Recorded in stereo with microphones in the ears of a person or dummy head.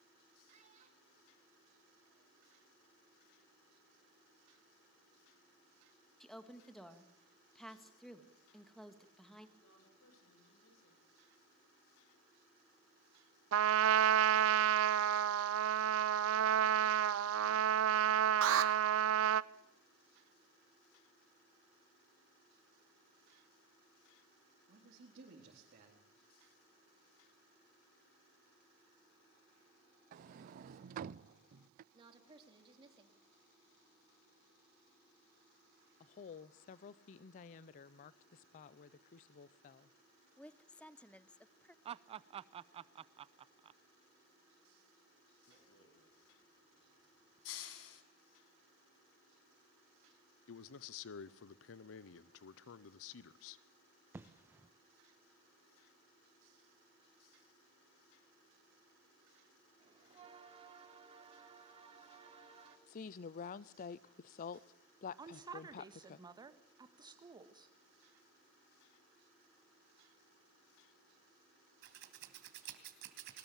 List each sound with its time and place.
0.5 s a child speaking: 40° right (ahead or behind), 6 m
6.2 s a woman speaking: centre (ahead or behind), 2 m
9.6 s a woman speaking: 80° left, 9.5 m
13.5 s a trumpet: 80° right, 0.7 m
18.4 s an alarm: 75° right (ahead or behind), 2 m
24.7 s a man speaking: 50° right (ahead or behind), 4.5 m
30.1 s a sliding door: 45° right (ahead or behind), 0.6 m
31.9 s a woman speaking: 30° right (ahead or behind), 3.5 m
36.0 s a woman speaking: 40° left (ahead or behind), 0.6 m
40.4 s a woman speaking: 5° left (ahead or behind), 0.7 m
41.9 s laughter: 30° right (ahead or behind), 0.7 m
45.5 s a rattle: 70° left (ahead or behind), 4 m
50.5 s a man speaking: 70° left (ahead or behind), 0.8 m
54.1 s an explosion: 15° right (ahead or behind), 0.9 m
59.8 s a bell: 30° right (ahead or behind), 3.5 m
62.9 s a woman speaking: 45° left (ahead or behind), 0.6 m
65.2 s a woman speaking: 20° right (ahead or behind), 1.6 m
71.8 s scissors: 60° right (ahead or behind), 3 m